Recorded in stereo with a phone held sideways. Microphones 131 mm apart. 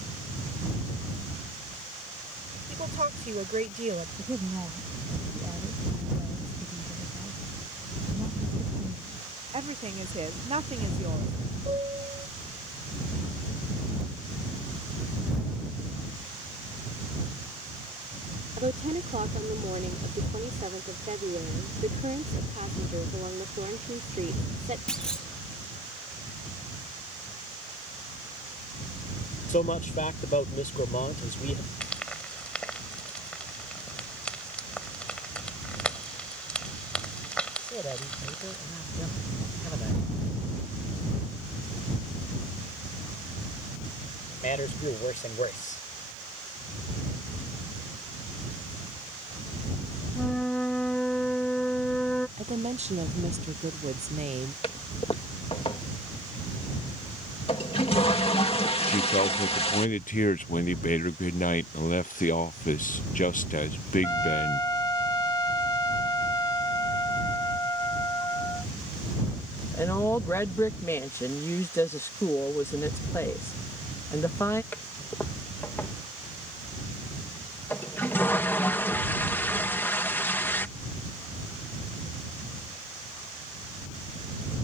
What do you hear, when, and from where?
2.7 s a woman speaking: 70° right (ahead or behind)
4.2 s a woman speaking: 20° right (ahead or behind)
9.5 s a woman speaking: 50° right (ahead or behind)
11.7 s a piano: 50° right (ahead or behind)
18.6 s a woman speaking: 65° right (ahead or behind)
24.9 s a clunk: 5° left (ahead or behind)
29.5 s a man speaking: 85° left
31.8 s frying: 5° left (ahead or behind)
37.6 s a man speaking: 10° left (ahead or behind)
44.4 s a man speaking: 75° left (ahead or behind)
50.1 s a flute: 5° left (ahead or behind)
52.4 s a woman speaking: 55° right (ahead or behind)
54.6 s a toilet flushing: 50° left (ahead or behind)
58.9 s a man speaking: 85° left
64.0 s a trumpet: 25° left (ahead or behind)
69.7 s a woman speaking: 20° left (ahead or behind)
74.7 s a toilet flushing: 15° left (ahead or behind)